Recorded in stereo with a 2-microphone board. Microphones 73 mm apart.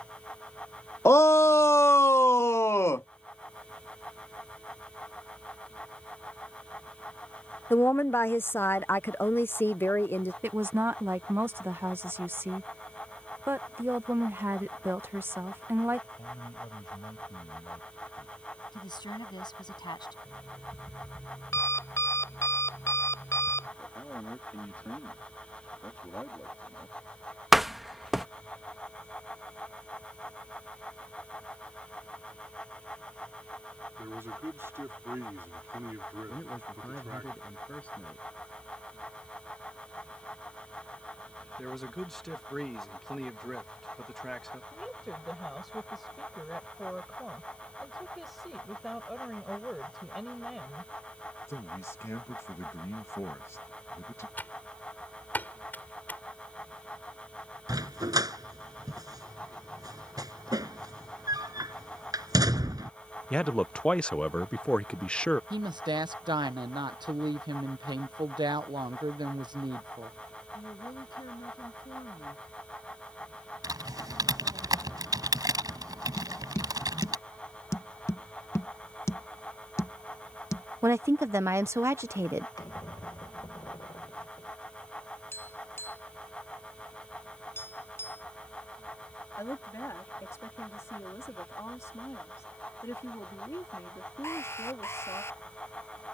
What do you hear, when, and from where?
1.1 s a shout: 35° left (ahead or behind)
7.7 s a woman speaking: 30° left (ahead or behind)
10.4 s a woman speaking: 30° right (ahead or behind)
16.2 s a man speaking: 70° left (ahead or behind)
18.7 s a woman speaking: 80° left
20.2 s an alarm clock: 45° left (ahead or behind)
23.8 s a man speaking: 25° left (ahead or behind)
27.5 s a door slam: centre (ahead or behind)
34.0 s a man speaking: 35° right (ahead or behind)
36.3 s a man speaking: 15° left (ahead or behind)
41.6 s a man speaking: 5° left (ahead or behind)
44.7 s a woman speaking: centre (ahead or behind)
51.5 s a man speaking: 35° left (ahead or behind)
54.4 s typing on a keyboard: 25° left (ahead or behind)
57.7 s a dog barking: 60° right (ahead or behind)
63.3 s a man speaking: 15° left (ahead or behind)
65.5 s a woman speaking: 80° right
70.5 s a woman speaking: 80° left
73.6 s typing on a keyboard: 60° right (ahead or behind)
76.2 s tapping: 40° left (ahead or behind)
80.8 s a woman speaking: 40° right (ahead or behind)
82.6 s a squeak: 60° left (ahead or behind)
85.3 s tapping: 30° left (ahead or behind)
89.4 s a woman speaking: 40° left (ahead or behind)
94.2 s an alarm: 35° left (ahead or behind)